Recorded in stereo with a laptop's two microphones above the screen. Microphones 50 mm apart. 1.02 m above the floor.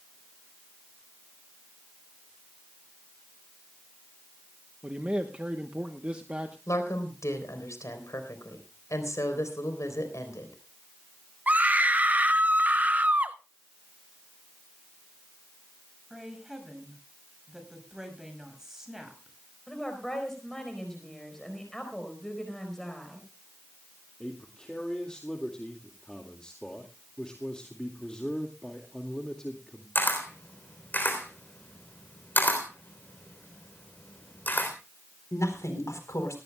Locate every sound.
4.8 s a man speaking: 25° right (ahead or behind), 0.9 m
6.7 s a woman speaking: 85° left, 3.5 m
11.5 s a scream: 30° right (ahead or behind), 0.6 m
16.1 s a woman speaking: 10° right (ahead or behind), 7.5 m
19.7 s a woman speaking: 10° left (ahead or behind), 4 m
24.2 s a man speaking: 15° left (ahead or behind), 2 m
29.9 s a camera shutter: 40° left (ahead or behind), 3.5 m
35.3 s a woman speaking: 80° left, 4 m